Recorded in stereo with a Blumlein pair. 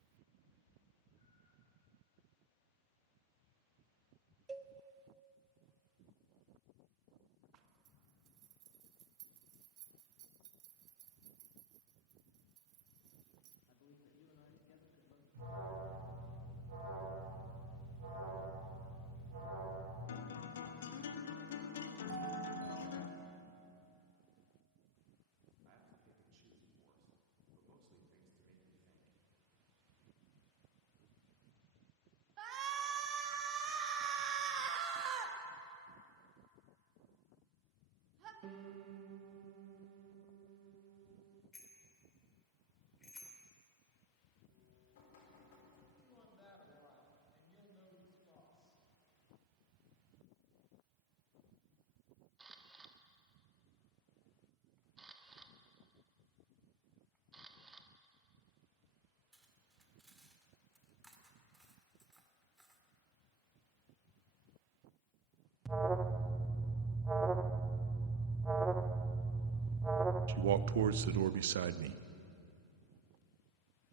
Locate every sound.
0.4 s a cat meowing: 60° left, 3 m
4.5 s a cowbell: 15° right, 0.8 m
7.5 s a zipper: 35° right, 0.9 m
13.7 s a man speaking: 50° left, 2 m
15.3 s an alarm: 60° right, 7 m
20.1 s a guitar: 60° left, 1.0 m
22.1 s a doorbell: 65° right, 3 m
25.6 s a man speaking: 40° right, 3 m
32.4 s a shout: 35° right, 2.0 m
38.4 s a piano: 35° right, 0.8 m
41.5 s a bicycle bell: 10° left, 3 m
44.5 s dripping: 50° left, 4.5 m
46.0 s a woman speaking: 15° left, 6 m
52.4 s a camera shutter: 10° right, 1.3 m
59.3 s cutlery clinking: 5° right, 2 m
65.7 s an alarm: 10° right, 0.6 m
70.3 s a man speaking: 60° right, 0.6 m